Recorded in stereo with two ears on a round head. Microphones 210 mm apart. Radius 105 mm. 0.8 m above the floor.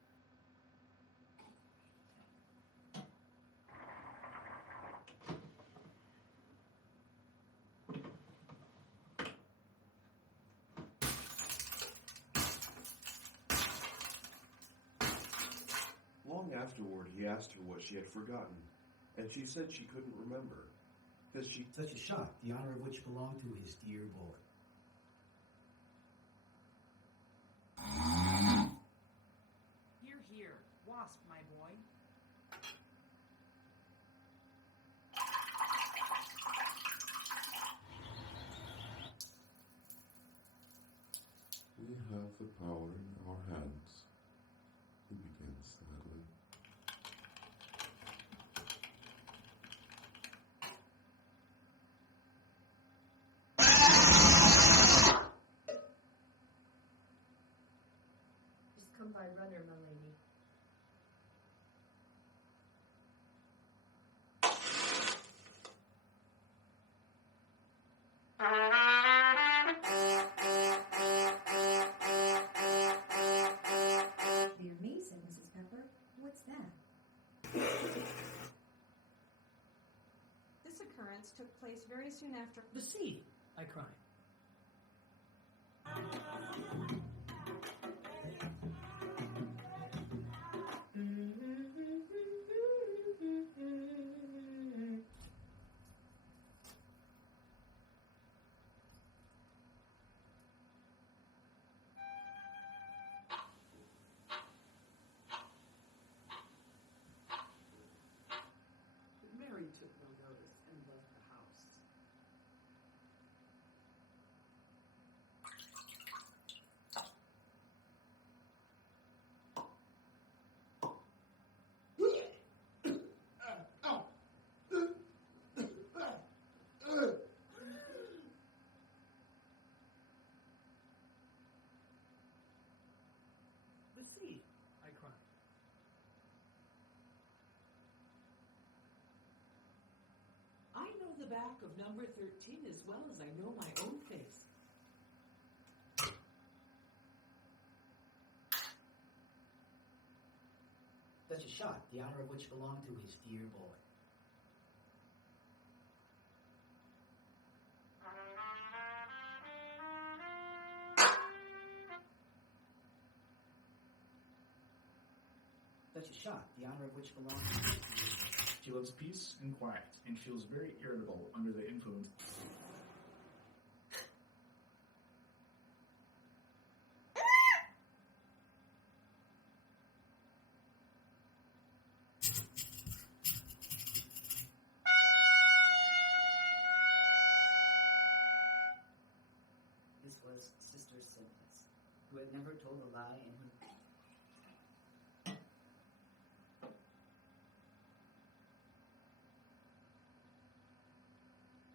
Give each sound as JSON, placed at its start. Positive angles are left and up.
{"t": 1.4, "sound": "a clink", "side_deg": -40, "distance_m": 1.4}
{"t": 3.7, "sound": "boiling", "side_deg": -55, "distance_m": 1.7}
{"t": 5.1, "sound": "a drawer", "side_deg": -15, "distance_m": 0.8}
{"t": 11.0, "sound": "breaking glass", "side_deg": -65, "distance_m": 0.7}
{"t": 16.2, "sound": "a man speaking", "side_deg": -35, "distance_m": 0.8}
{"t": 21.7, "sound": "a man speaking", "side_deg": -70, "distance_m": 1.2}
{"t": 27.8, "sound": "snoring", "side_deg": -55, "distance_m": 1.0}
{"t": 30.0, "sound": "a woman speaking", "side_deg": 45, "distance_m": 0.5}
{"t": 32.5, "sound": "a clink", "side_deg": -20, "distance_m": 0.8}
{"t": 35.1, "sound": "dripping", "side_deg": -60, "distance_m": 1.1}
{"t": 37.8, "sound": "a bird", "side_deg": 50, "distance_m": 0.5}
{"t": 39.2, "sound": "dripping", "side_deg": -15, "distance_m": 0.6}
{"t": 41.8, "sound": "a man speaking", "side_deg": 25, "distance_m": 0.6}
{"t": 46.5, "sound": "typing on a keyboard", "side_deg": 80, "distance_m": 0.6}
{"t": 50.6, "sound": "a snare drum", "side_deg": -65, "distance_m": 1.7}
{"t": 53.6, "sound": "a scream", "side_deg": -10, "distance_m": 0.6}
{"t": 55.7, "sound": "a cowbell", "side_deg": -5, "distance_m": 0.6}
{"t": 58.8, "sound": "a woman speaking", "side_deg": -55, "distance_m": 1.2}
{"t": 64.4, "sound": "a crack", "side_deg": -60, "distance_m": 0.7}
{"t": 68.4, "sound": "a trumpet", "side_deg": 45, "distance_m": 0.6}
{"t": 69.8, "sound": "an alarm", "side_deg": -60, "distance_m": 1.1}
{"t": 74.5, "sound": "a woman speaking", "side_deg": -35, "distance_m": 0.8}
{"t": 77.4, "sound": "a cough", "side_deg": 35, "distance_m": 0.8}
{"t": 80.6, "sound": "a woman speaking", "side_deg": 15, "distance_m": 0.5}
{"t": 82.7, "sound": "a man speaking", "side_deg": -20, "distance_m": 0.5}
{"t": 85.8, "sound": "singing", "side_deg": -90, "distance_m": 1.0}
{"t": 90.9, "sound": "singing", "side_deg": -70, "distance_m": 1.3}
{"t": 95.1, "sound": "keys jangling", "side_deg": -50, "distance_m": 0.8}
{"t": 102.0, "sound": "a flute", "side_deg": 45, "distance_m": 0.9}
{"t": 103.3, "sound": "ticking", "side_deg": -25, "distance_m": 0.9}
{"t": 109.2, "sound": "a woman speaking", "side_deg": -35, "distance_m": 1.0}
{"t": 115.4, "sound": "dripping", "side_deg": 25, "distance_m": 0.8}
{"t": 119.6, "sound": "a pop", "side_deg": -55, "distance_m": 0.9}
{"t": 122.0, "sound": "a shout", "side_deg": -55, "distance_m": 1.2}
{"t": 127.5, "sound": "breathing", "side_deg": 10, "distance_m": 0.6}
{"t": 133.9, "sound": "a man speaking", "side_deg": -5, "distance_m": 0.7}
{"t": 140.7, "sound": "a woman speaking", "side_deg": -45, "distance_m": 1.1}
{"t": 143.6, "sound": "tape being pulled", "side_deg": -55, "distance_m": 1.2}
{"t": 148.5, "sound": "a clap", "side_deg": -50, "distance_m": 1.1}
{"t": 151.3, "sound": "a man speaking", "side_deg": 20, "distance_m": 1.0}
{"t": 158.0, "sound": "a trumpet", "side_deg": -50, "distance_m": 1.5}
{"t": 161.0, "sound": "a clap", "side_deg": -70, "distance_m": 1.1}
{"t": 165.9, "sound": "a man speaking", "side_deg": -25, "distance_m": 1.1}
{"t": 167.3, "sound": "a crack", "side_deg": -55, "distance_m": 1.1}
{"t": 168.6, "sound": "a man speaking", "side_deg": -40, "distance_m": 1.4}
{"t": 172.2, "sound": "an explosion", "side_deg": -25, "distance_m": 0.7}
{"t": 173.9, "sound": "a gasp", "side_deg": -50, "distance_m": 1.5}
{"t": 177.2, "sound": "a baby crying", "side_deg": 5, "distance_m": 0.5}
{"t": 182.2, "sound": "writing", "side_deg": 40, "distance_m": 0.7}
{"t": 184.8, "sound": "a trumpet", "side_deg": -45, "distance_m": 0.7}
{"t": 190.0, "sound": "a man speaking", "side_deg": -55, "distance_m": 1.7}
{"t": 193.6, "sound": "a clink", "side_deg": -30, "distance_m": 0.8}